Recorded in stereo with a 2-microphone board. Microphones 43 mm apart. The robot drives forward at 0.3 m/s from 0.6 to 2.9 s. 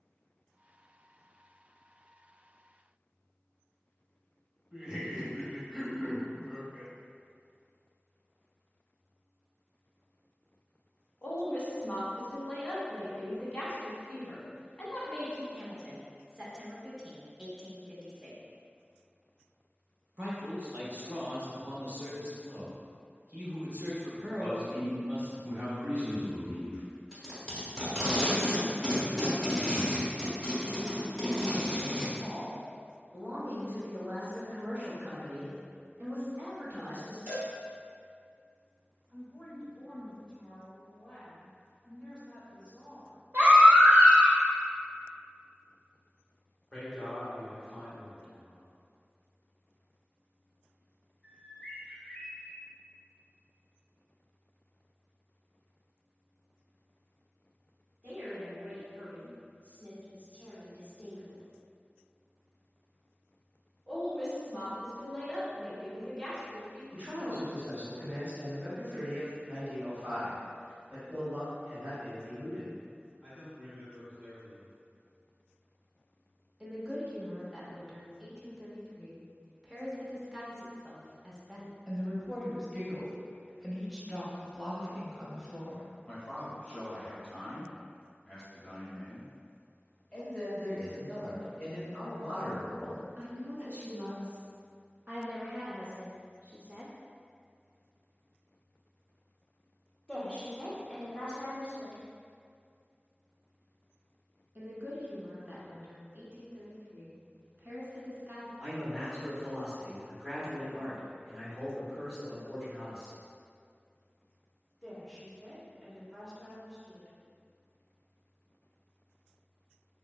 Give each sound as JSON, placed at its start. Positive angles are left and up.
{"t": 4.7, "sound": "laughter", "side_deg": -25, "distance_m": 0.6}
{"t": 11.2, "sound": "a woman speaking", "side_deg": 25, "distance_m": 0.7}
{"t": 15.5, "sound": "a woman speaking", "side_deg": -20, "distance_m": 0.7}
{"t": 20.2, "sound": "a man speaking", "side_deg": -35, "distance_m": 0.6}
{"t": 24.4, "sound": "a man speaking", "side_deg": -50, "distance_m": 1.2}
{"t": 27.1, "sound": "tape being pulled", "side_deg": 15, "distance_m": 1.1}
{"t": 32.2, "sound": "a woman speaking", "side_deg": -40, "distance_m": 1.4}
{"t": 37.3, "sound": "a cowbell", "side_deg": -45, "distance_m": 1.4}
{"t": 39.1, "sound": "a woman speaking", "side_deg": 20, "distance_m": 0.9}
{"t": 43.3, "sound": "a baby crying", "side_deg": -50, "distance_m": 0.6}
{"t": 46.7, "sound": "a man speaking", "side_deg": 15, "distance_m": 0.9}
{"t": 51.2, "sound": "a bird", "side_deg": 20, "distance_m": 1.1}
{"t": 58.0, "sound": "a woman speaking", "side_deg": -40, "distance_m": 1.6}
{"t": 63.9, "sound": "a woman speaking", "side_deg": 5, "distance_m": 1.5}
{"t": 66.9, "sound": "a man speaking", "side_deg": -35, "distance_m": 1.6}
{"t": 73.2, "sound": "a man speaking", "side_deg": -30, "distance_m": 1.1}
{"t": 76.6, "sound": "a woman speaking", "side_deg": -20, "distance_m": 0.7}
{"t": 81.9, "sound": "a woman speaking", "side_deg": -15, "distance_m": 0.6}
{"t": 86.0, "sound": "a man speaking", "side_deg": 20, "distance_m": 0.8}
{"t": 90.1, "sound": "a man speaking", "side_deg": 25, "distance_m": 1.0}
{"t": 93.2, "sound": "a woman speaking", "side_deg": -45, "distance_m": 1.0}
{"t": 95.1, "sound": "a woman speaking", "side_deg": -30, "distance_m": 0.9}
{"t": 100.1, "sound": "a woman speaking", "side_deg": 20, "distance_m": 1.4}
{"t": 104.5, "sound": "a woman speaking", "side_deg": -50, "distance_m": 0.9}
{"t": 108.6, "sound": "a man speaking", "side_deg": -5, "distance_m": 1.4}
{"t": 114.8, "sound": "a woman speaking", "side_deg": 5, "distance_m": 1.0}